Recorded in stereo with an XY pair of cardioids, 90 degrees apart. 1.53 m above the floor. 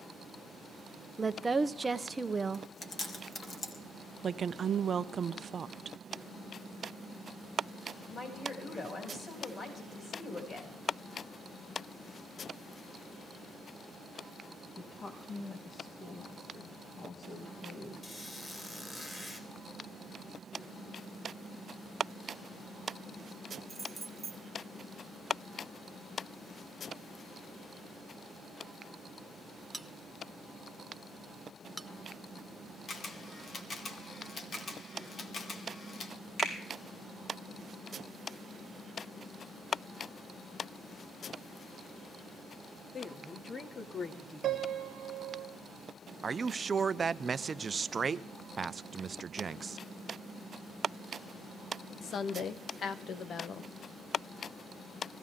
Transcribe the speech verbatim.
Let those jest who will. Like an unwelcome thought. My dear Udo, I'm so delighted to see you again. You taught me like a schoolmaster, also with you. Drink a great deal. Are you sure that message is straight? Asked Mister Jenks. Sunday, after the battle.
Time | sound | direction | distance
1.2 | a woman speaking | 25° right | 1.0 m
2.5 | chewing | 45° left | 3 m
4.2 | a woman speaking | 50° right | 0.7 m
8.1 | a woman speaking | 45° left | 6.5 m
14.8 | a woman speaking | 45° left | 3 m
18.0 | a squeak | 25° left | 3 m
23.7 | keys jangling | 25° right | 1.7 m
29.7 | a bell | 5° right | 0.7 m
32.9 | a camera shutter | 50° left | 2.0 m
36.4 | a finger snap | 60° left | 8 m
42.9 | a woman speaking | 45° left | 2.5 m
44.4 | a piano | 70° right | 0.9 m
46.2 | a man speaking | 40° right | 0.6 m
52.0 | a woman speaking | 65° left | 0.9 m